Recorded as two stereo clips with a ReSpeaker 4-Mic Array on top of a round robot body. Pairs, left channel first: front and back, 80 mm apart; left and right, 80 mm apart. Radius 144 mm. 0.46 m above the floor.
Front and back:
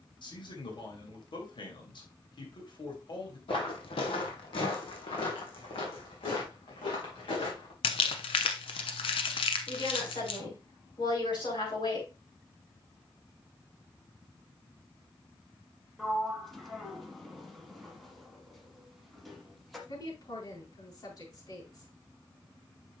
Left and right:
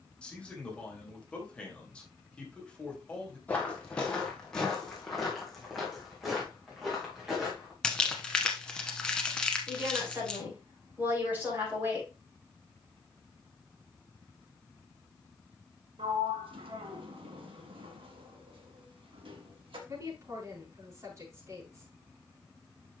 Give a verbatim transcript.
Seizing the violin with both hands, he put forth all his... began that suddenly, while you were still half awake. Tribute poured in from the subject states.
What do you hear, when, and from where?
0.2 s a man speaking: 15° left, 2.5 m
3.5 s footsteps: 15° left, 1.3 m; by 7.7 s 5° right, 3.5 m
7.8 s crumpling: 10° left, 0.9 m
9.7 s a woman speaking: 25° right, 5.5 m
16.0 s a sliding door: 90° right, 1.2 m
19.9 s a woman speaking: 35° right, 5 m